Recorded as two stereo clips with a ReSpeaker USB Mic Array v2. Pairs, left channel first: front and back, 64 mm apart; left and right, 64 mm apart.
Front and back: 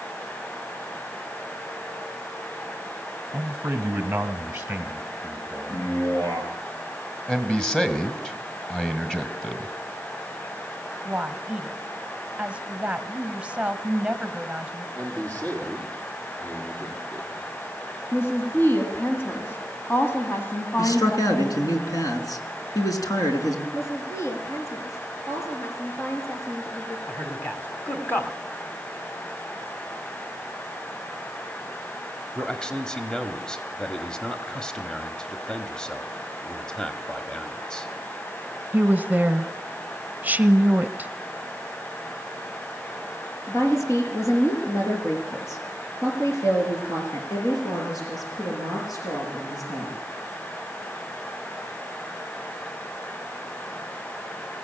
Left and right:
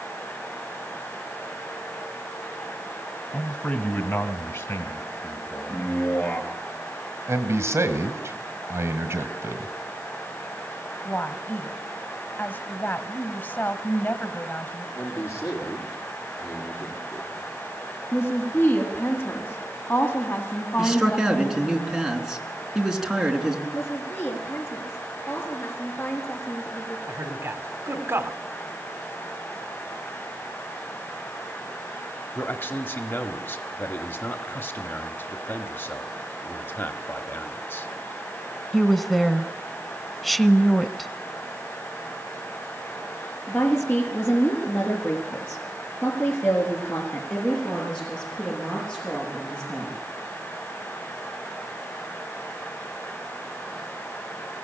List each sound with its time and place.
3.3 s a man speaking: 140° left, 1.1 m; by 5.9 s 100° left, 2.5 m
5.7 s a man speaking: 40° left, 5 m
7.3 s a man speaking: 80° right, 1.7 m
11.1 s a woman speaking: 120° left, 1.5 m
14.9 s a man speaking: 60° left, 7.5 m
18.1 s a woman speaking: 45° left, 2.5 m
20.8 s a man speaking: 5° right, 4 m
23.7 s a woman speaking: 40° left, 4.5 m
27.1 s a man speaking: 50° right, 1.9 m
32.4 s a man speaking: 70° left, 1.1 m
38.7 s a woman speaking: straight behind, 1.1 m
43.5 s a woman speaking: 40° left, 4 m
47.3 s a woman speaking: 15° left, 6.5 m